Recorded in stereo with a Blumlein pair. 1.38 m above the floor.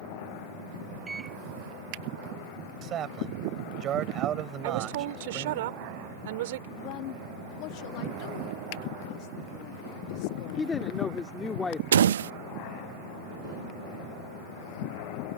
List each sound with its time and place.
1.1 s a microwave: 15° right
2.8 s a man speaking: 30° right
4.6 s a woman speaking: 55° right
6.8 s a woman speaking: 45° left
10.6 s a woman speaking: 10° left
11.9 s a door slam: 65° right